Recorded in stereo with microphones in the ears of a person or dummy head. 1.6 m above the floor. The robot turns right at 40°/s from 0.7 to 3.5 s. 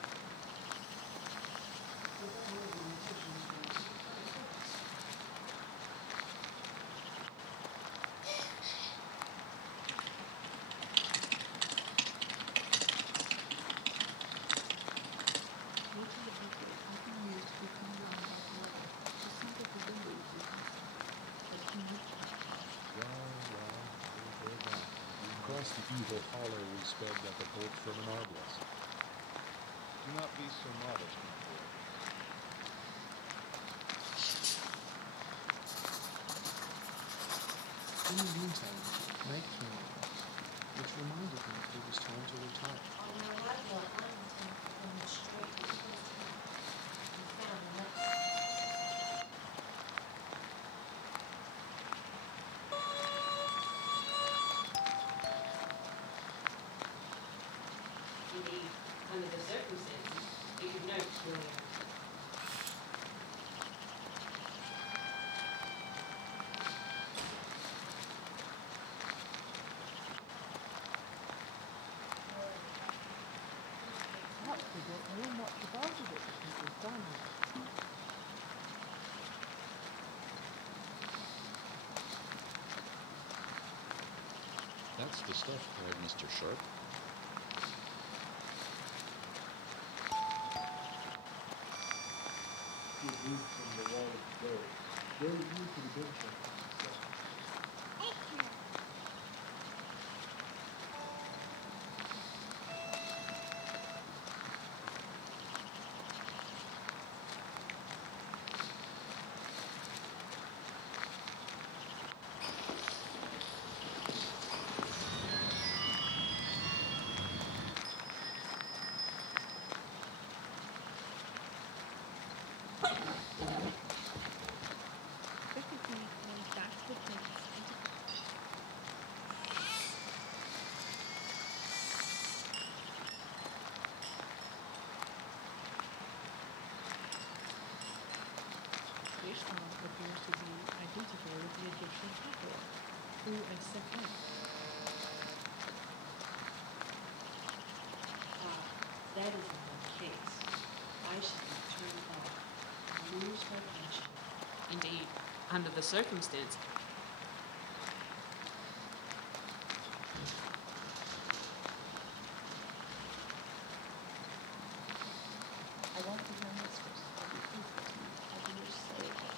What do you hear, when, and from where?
2.2 s a man speaking: 25° right, 7.5 m; by 4.8 s 25° left, 7.5 m
8.2 s a gasp: 65° left (ahead or behind), 5.5 m
9.9 s writing: 20° right (ahead or behind), 1.0 m
15.9 s a woman speaking: 70° right (ahead or behind), 2 m
22.9 s a man speaking: 35° right (ahead or behind), 0.7 m
25.4 s a man speaking: 20° right (ahead or behind), 0.7 m
30.0 s a man speaking: 30° left (ahead or behind), 1.0 m
34.0 s a sneeze: 80° left, 2.5 m
35.7 s writing: 15° left (ahead or behind), 1.8 m
38.1 s a man speaking: 20° right (ahead or behind), 1.5 m
43.0 s a woman speaking: 75° left (ahead or behind), 7 m
47.9 s a violin: 25° left (ahead or behind), 2 m
52.7 s a violin: 20° left (ahead or behind), 1.3 m
54.7 s a doorbell: 70° left (ahead or behind), 0.8 m
58.3 s a woman speaking: 30° left (ahead or behind), 7 m
62.4 s a camera shutter: 20° right (ahead or behind), 0.7 m
64.6 s a trumpet: 50° left (ahead or behind), 7 m
67.2 s a gunshot: 35° right (ahead or behind), 1.0 m
72.2 s a woman speaking: 40° right (ahead or behind), 2 m
74.4 s a woman speaking: 15° right (ahead or behind), 1.2 m
77.5 s a toilet flushing: 10° left (ahead or behind), 0.9 m
85.0 s a man speaking: 45° right (ahead or behind), 0.6 m
90.1 s a doorbell: centre (ahead or behind), 1.2 m
91.7 s a violin: 45° right (ahead or behind), 1.9 m
93.0 s a man speaking: 45° left (ahead or behind), 2 m
98.0 s a child speaking: 25° right (ahead or behind), 0.7 m
100.9 s a guitar: 5° right (ahead or behind), 7 m
102.7 s a violin: 5° right (ahead or behind), 1.5 m
107.7 s a finger snap: centre (ahead or behind), 0.5 m
112.4 s footsteps: 45° left (ahead or behind), 6 m; by 115.8 s 10° right (ahead or behind), 3 m
114.8 s a phone ringing: 65° right (ahead or behind), 1.4 m
117.8 s a bell: 20° right (ahead or behind), 1.2 m
122.8 s a dog barking: 15° right (ahead or behind), 1.0 m
125.5 s a woman speaking: 40° right (ahead or behind), 0.6 m
127.8 s cutlery clinking: 45° right (ahead or behind), 1.1 m
129.3 s a baby crying: 30° left (ahead or behind), 3.5 m
132.5 s a clink: 30° right (ahead or behind), 1.4 m
139.2 s a woman speaking: 40° right (ahead or behind), 1.2 m
144.2 s a buzzer: 50° right (ahead or behind), 1.2 m
148.4 s a woman speaking: 40° right (ahead or behind), 3.5 m
154.7 s a woman speaking: 75° left (ahead or behind), 1.8 m
160.1 s crushing: 80° right, 1.6 m
165.9 s a woman speaking: 20° right (ahead or behind), 3 m